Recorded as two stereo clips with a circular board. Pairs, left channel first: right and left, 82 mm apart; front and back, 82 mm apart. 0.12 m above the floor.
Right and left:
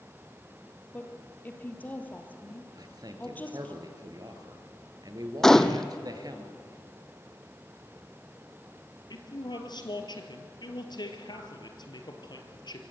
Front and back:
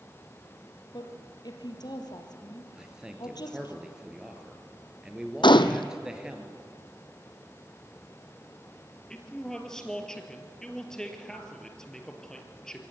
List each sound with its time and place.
0.9 s a woman speaking: 20° right, 2.5 m
2.8 s a man speaking: 100° left, 2.5 m
5.4 s a gunshot: 5° right, 1.0 m
9.1 s a man speaking: 80° right, 2.5 m